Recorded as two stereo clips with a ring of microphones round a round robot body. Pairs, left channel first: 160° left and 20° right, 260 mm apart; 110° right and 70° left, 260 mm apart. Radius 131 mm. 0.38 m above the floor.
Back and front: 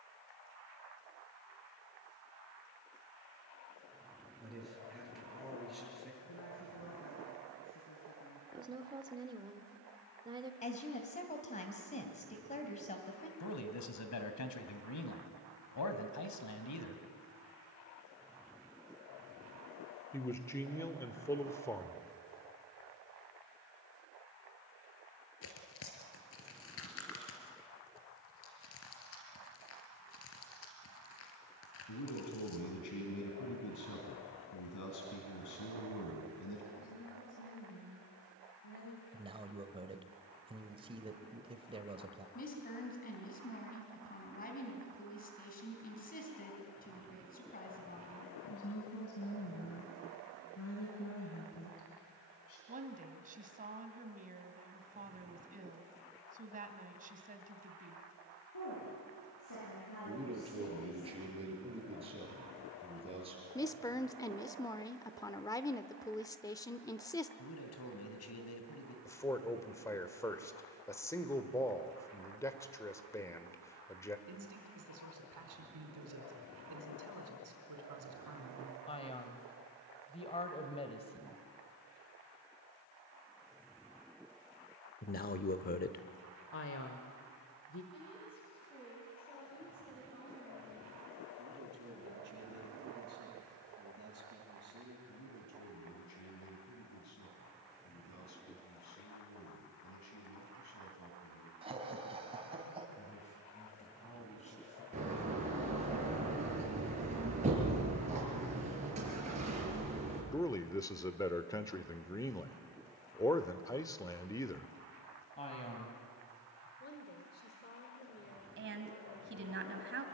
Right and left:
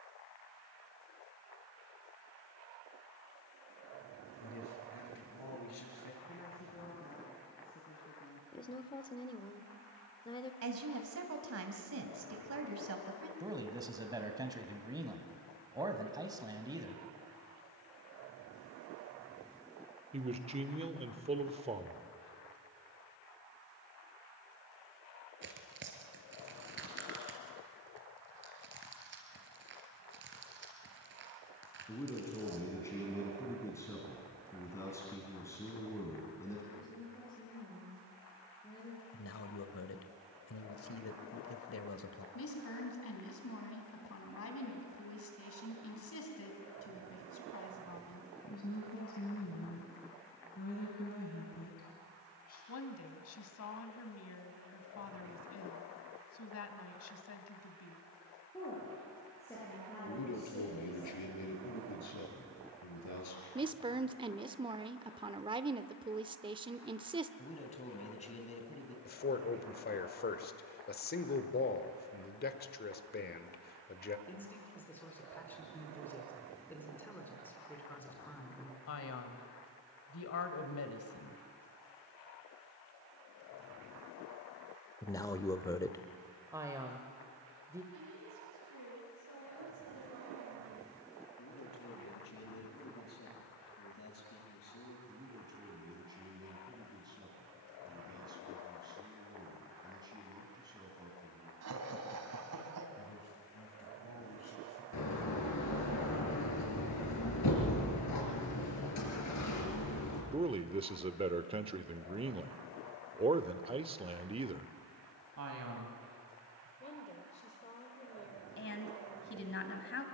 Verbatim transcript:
And if after tomorrow we should decide to quit? There's no fault in anyone. Neither. As you have several times since declared yourself the friend. Surely this is a better country than Greenland, or than Iceland either. He was genial and full of fun. The widow told me that she had had a pretty good supper, without speaking a single word, and that... There's no fault in anyone. Neither. Now you have heard it, and you will see that if there was a fault... Miss Burns and Miss Morris, upon arriving at the police station, insisted, to the great surprise of all... There's no fault in anyone. Neither could I help it. One day she saw in her mirror her father was ill, so that night she sent him to be. The widow told me that she had made a pretty good supper, without... Miss Burns and Miss Morey, upon arriving at the police station, insist... The widow told me that she had made a pretty good... The fort opened fire first. A single ball from the dexterous band ejected... Instinct is the source of passion and enthusiasm. It is intelligence which causes harmony. Ion, the art of medicine. Now you have heard it. Ion, the... You made me so scared, so I understood it all now again. The widow told me that she had made a pretty good supper, without speaking a single... The widow told me that she had made a pretty good supper, without speaking a single word, and that she had locked herself up in her... And if, after all, we should... Surely this is a better country than Greenland, or than Iceland either. Ion. One day she saw in her mirror... And he did not know how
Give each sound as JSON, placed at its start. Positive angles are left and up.
{"t": 4.4, "sound": "a man speaking", "azimuth_deg": -110, "distance_m": 6.5}
{"t": 6.2, "sound": "a woman speaking", "azimuth_deg": -170, "distance_m": 4.5}
{"t": 8.5, "sound": "a woman speaking", "azimuth_deg": -70, "distance_m": 1.4}
{"t": 10.6, "sound": "a woman speaking", "azimuth_deg": 95, "distance_m": 2.5}
{"t": 13.4, "sound": "a man speaking", "azimuth_deg": 145, "distance_m": 2.0}
{"t": 20.1, "sound": "a man speaking", "azimuth_deg": 90, "distance_m": 1.3}
{"t": 25.4, "sound": "tearing paper", "azimuth_deg": 115, "distance_m": 2.5}
{"t": 31.9, "sound": "a man speaking", "azimuth_deg": 170, "distance_m": 3.0}
{"t": 36.7, "sound": "a woman speaking", "azimuth_deg": 175, "distance_m": 9.0}
{"t": 39.1, "sound": "a man speaking", "azimuth_deg": -90, "distance_m": 1.4}
{"t": 42.4, "sound": "a woman speaking", "azimuth_deg": -145, "distance_m": 4.0}
{"t": 48.4, "sound": "a woman speaking", "azimuth_deg": -170, "distance_m": 3.0}
{"t": 52.7, "sound": "a woman speaking", "azimuth_deg": -80, "distance_m": 2.0}
{"t": 58.5, "sound": "a woman speaking", "azimuth_deg": 170, "distance_m": 8.5}
{"t": 60.0, "sound": "a man speaking", "azimuth_deg": -90, "distance_m": 6.0}
{"t": 63.5, "sound": "a woman speaking", "azimuth_deg": 105, "distance_m": 0.8}
{"t": 67.4, "sound": "a man speaking", "azimuth_deg": -175, "distance_m": 3.0}
{"t": 69.0, "sound": "a man speaking", "azimuth_deg": -130, "distance_m": 1.5}
{"t": 74.3, "sound": "a man speaking", "azimuth_deg": -30, "distance_m": 4.5}
{"t": 78.9, "sound": "a man speaking", "azimuth_deg": -135, "distance_m": 1.8}
{"t": 85.0, "sound": "a man speaking", "azimuth_deg": 180, "distance_m": 0.9}
{"t": 86.5, "sound": "a man speaking", "azimuth_deg": 145, "distance_m": 1.6}
{"t": 87.9, "sound": "a woman speaking", "azimuth_deg": 85, "distance_m": 10.0}
{"t": 91.4, "sound": "a man speaking", "azimuth_deg": -75, "distance_m": 9.5}
{"t": 95.1, "sound": "a man speaking", "azimuth_deg": 140, "distance_m": 4.0}
{"t": 101.6, "sound": "laughter", "azimuth_deg": 45, "distance_m": 3.5}
{"t": 103.0, "sound": "a man speaking", "azimuth_deg": -140, "distance_m": 3.0}
{"t": 104.9, "sound": "a door slam", "azimuth_deg": -85, "distance_m": 5.0}
{"t": 110.3, "sound": "a man speaking", "azimuth_deg": 100, "distance_m": 0.9}
{"t": 115.4, "sound": "a man speaking", "azimuth_deg": 90, "distance_m": 3.0}
{"t": 116.8, "sound": "a woman speaking", "azimuth_deg": -165, "distance_m": 1.9}
{"t": 118.6, "sound": "a woman speaking", "azimuth_deg": -65, "distance_m": 3.0}